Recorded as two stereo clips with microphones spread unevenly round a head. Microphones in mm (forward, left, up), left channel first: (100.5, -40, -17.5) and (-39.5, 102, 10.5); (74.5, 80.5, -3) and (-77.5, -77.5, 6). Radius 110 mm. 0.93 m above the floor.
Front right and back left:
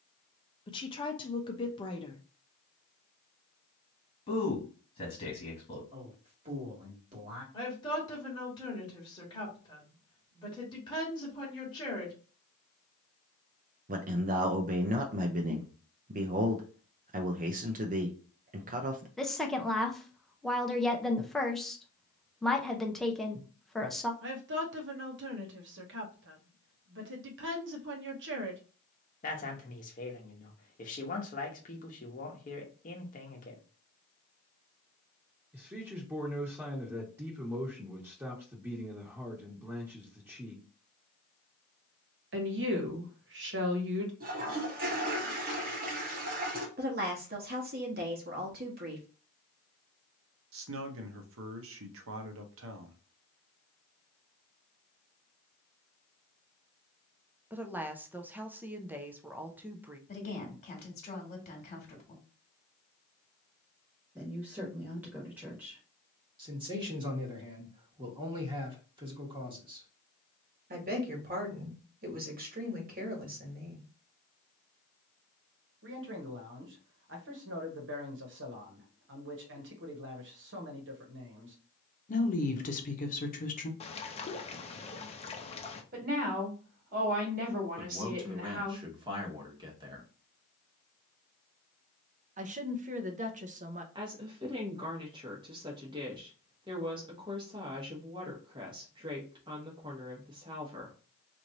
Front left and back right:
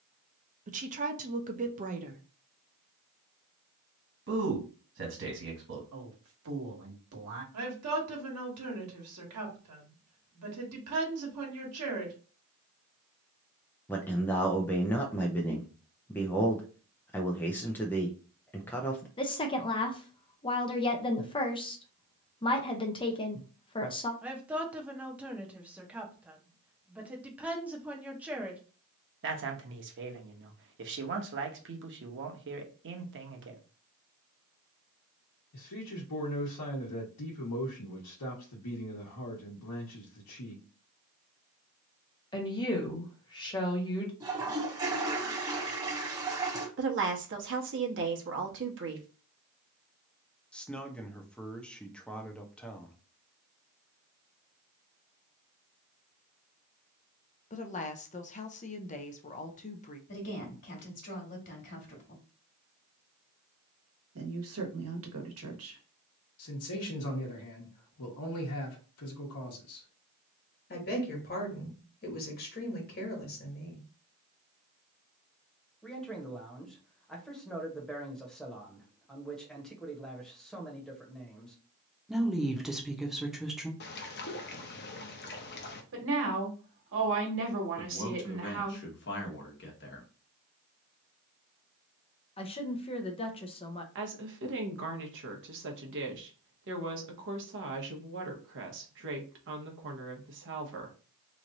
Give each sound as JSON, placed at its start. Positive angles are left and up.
{"t": 0.7, "sound": "a woman speaking", "azimuth_deg": -90, "distance_m": 0.6}
{"t": 4.3, "sound": "a man speaking", "azimuth_deg": -105, "distance_m": 1.8}
{"t": 5.9, "sound": "a man speaking", "azimuth_deg": -160, "distance_m": 1.4}
{"t": 7.5, "sound": "a woman speaking", "azimuth_deg": -115, "distance_m": 1.3}
{"t": 13.9, "sound": "a man speaking", "azimuth_deg": 115, "distance_m": 0.6}
{"t": 19.2, "sound": "a woman speaking", "azimuth_deg": 25, "distance_m": 0.6}
{"t": 24.2, "sound": "a woman speaking", "azimuth_deg": 140, "distance_m": 1.0}
{"t": 29.2, "sound": "a man speaking", "azimuth_deg": -95, "distance_m": 1.0}
{"t": 35.5, "sound": "a man speaking", "azimuth_deg": 55, "distance_m": 1.1}
{"t": 42.3, "sound": "a woman speaking", "azimuth_deg": 110, "distance_m": 1.3}
{"t": 44.2, "sound": "a toilet flushing", "azimuth_deg": 160, "distance_m": 1.1}
{"t": 46.8, "sound": "a woman speaking", "azimuth_deg": -175, "distance_m": 1.1}
{"t": 50.5, "sound": "a man speaking", "azimuth_deg": 130, "distance_m": 0.8}
{"t": 57.5, "sound": "a woman speaking", "azimuth_deg": 45, "distance_m": 0.6}
{"t": 60.1, "sound": "a woman speaking", "azimuth_deg": 5, "distance_m": 1.4}
{"t": 64.2, "sound": "a woman speaking", "azimuth_deg": -140, "distance_m": 1.4}
{"t": 66.4, "sound": "a man speaking", "azimuth_deg": 65, "distance_m": 1.2}
{"t": 70.7, "sound": "a woman speaking", "azimuth_deg": 90, "distance_m": 1.6}
{"t": 75.8, "sound": "a man speaking", "azimuth_deg": 130, "distance_m": 1.3}
{"t": 82.1, "sound": "a woman speaking", "azimuth_deg": -45, "distance_m": 0.9}
{"t": 83.8, "sound": "a bird", "azimuth_deg": 5, "distance_m": 0.8}
{"t": 85.9, "sound": "a woman speaking", "azimuth_deg": -170, "distance_m": 1.5}
{"t": 87.8, "sound": "a man speaking", "azimuth_deg": 65, "distance_m": 1.3}
{"t": 92.4, "sound": "a woman speaking", "azimuth_deg": 90, "distance_m": 0.7}
{"t": 94.0, "sound": "a woman speaking", "azimuth_deg": -155, "distance_m": 1.1}